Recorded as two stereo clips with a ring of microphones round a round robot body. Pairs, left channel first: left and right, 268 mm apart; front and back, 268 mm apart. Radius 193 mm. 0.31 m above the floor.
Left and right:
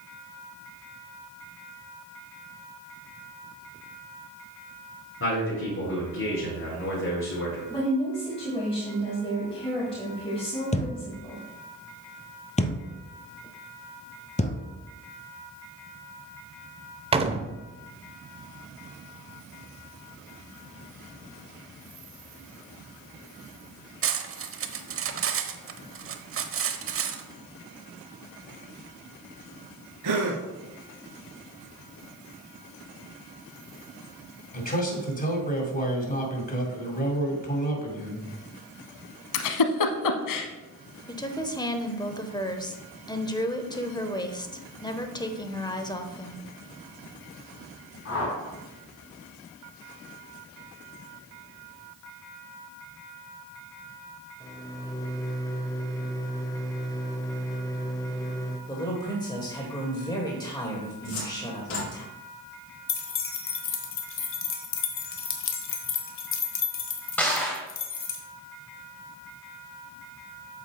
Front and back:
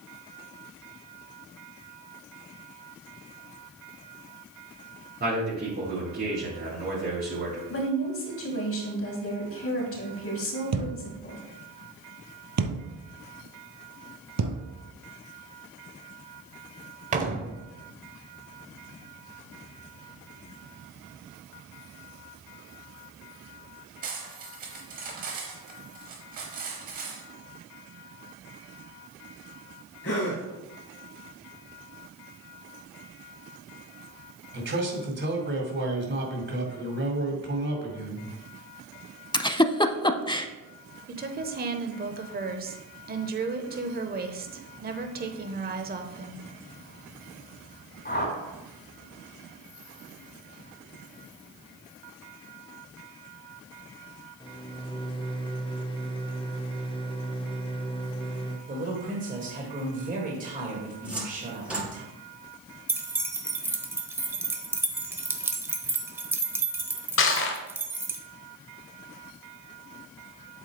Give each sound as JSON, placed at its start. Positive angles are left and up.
{"t": 5.2, "sound": "a man speaking", "azimuth_deg": 125, "distance_m": 4.0}
{"t": 7.7, "sound": "a woman speaking", "azimuth_deg": 20, "distance_m": 2.5}
{"t": 10.7, "sound": "a thud", "azimuth_deg": 155, "distance_m": 1.6}
{"t": 17.1, "sound": "a door slam", "azimuth_deg": -140, "distance_m": 0.8}
{"t": 24.0, "sound": "cutlery clinking", "azimuth_deg": -120, "distance_m": 0.8}
{"t": 30.0, "sound": "a gasp", "azimuth_deg": -60, "distance_m": 1.4}
{"t": 34.5, "sound": "a man speaking", "azimuth_deg": 140, "distance_m": 2.5}
{"t": 39.3, "sound": "a giggle", "azimuth_deg": 75, "distance_m": 0.7}
{"t": 41.1, "sound": "a woman speaking", "azimuth_deg": 155, "distance_m": 1.0}
{"t": 48.0, "sound": "a whoosh", "azimuth_deg": 50, "distance_m": 3.0}
{"t": 54.4, "sound": "a microwave", "azimuth_deg": 35, "distance_m": 0.6}
{"t": 58.7, "sound": "a man speaking", "azimuth_deg": 155, "distance_m": 1.4}
{"t": 61.0, "sound": "a cupboard door", "azimuth_deg": 95, "distance_m": 4.0}
{"t": 62.9, "sound": "keys jangling", "azimuth_deg": 100, "distance_m": 1.2}
{"t": 67.2, "sound": "crushing", "azimuth_deg": 5, "distance_m": 1.1}